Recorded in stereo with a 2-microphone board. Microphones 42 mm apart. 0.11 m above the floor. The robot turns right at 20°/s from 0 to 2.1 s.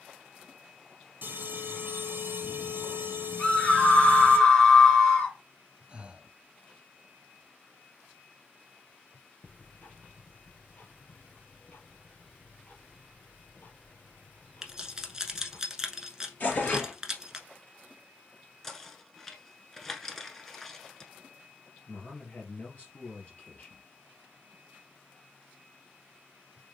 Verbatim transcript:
Muhammad had no school education.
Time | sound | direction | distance
1.2 | an alarm | 55° right (ahead or behind) | 1.8 m
3.4 | a scream | 25° left (ahead or behind) | 1.8 m
5.9 | breathing | 30° right (ahead or behind) | 0.7 m
9.4 | ticking | 50° left (ahead or behind) | 1.9 m
14.6 | keys jangling | 15° right (ahead or behind) | 0.9 m
16.4 | tearing paper | 45° left (ahead or behind) | 1.6 m
18.6 | knocking | 5° left (ahead or behind) | 0.8 m
21.9 | a man speaking | 35° left (ahead or behind) | 2.5 m